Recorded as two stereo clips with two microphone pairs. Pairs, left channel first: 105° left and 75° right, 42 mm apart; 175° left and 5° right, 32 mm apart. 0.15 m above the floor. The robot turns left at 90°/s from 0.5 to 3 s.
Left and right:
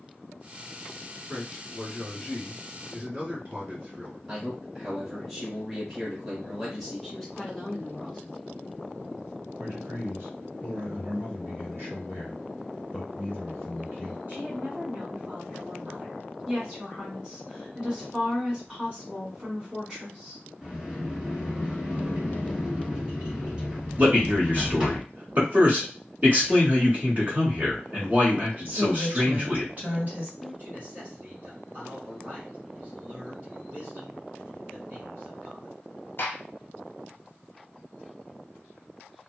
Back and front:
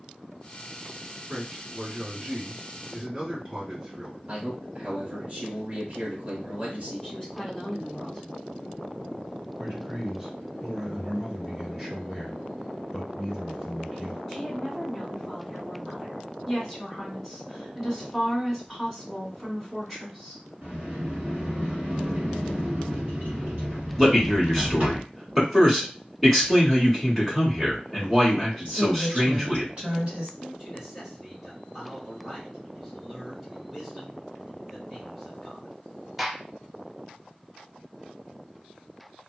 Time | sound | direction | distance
1.3 | a man speaking | 70° left | 1.6 m
4.3 | a man speaking | 5° right | 1.4 m
7.0 | a woman speaking | 155° right | 1.6 m
9.6 | a man speaking | 80° right | 1.9 m
14.3 | a woman speaking | 95° right | 1.5 m
16.4 | a woman speaking | 105° right | 1.7 m
20.6 | a sliding door | 15° right | 1.6 m
24.0 | a man speaking | 95° right | 1.4 m
28.6 | a woman speaking | 45° right | 1.5 m
30.4 | a man speaking | 85° right | 1.7 m
36.2 | a gunshot | 70° left | 0.7 m